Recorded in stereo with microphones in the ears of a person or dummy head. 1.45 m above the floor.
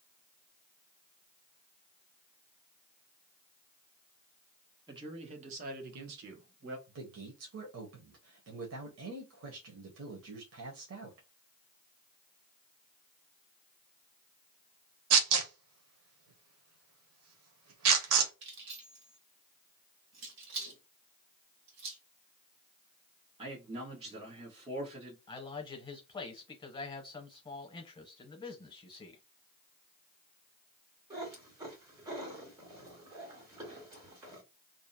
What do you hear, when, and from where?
4.9 s a man speaking: 20° right (ahead or behind), 1.0 m; by 6.8 s 75° right (ahead or behind), 1.0 m
6.9 s a man speaking: 70° right (ahead or behind), 0.7 m
15.1 s tearing paper: 85° right, 0.7 m
18.4 s keys jangling: 60° right (ahead or behind), 1.3 m
23.4 s a man speaking: 25° right (ahead or behind), 1.2 m
25.3 s a man speaking: 20° left (ahead or behind), 0.8 m
31.1 s a cat meowing: 20° right (ahead or behind), 1.9 m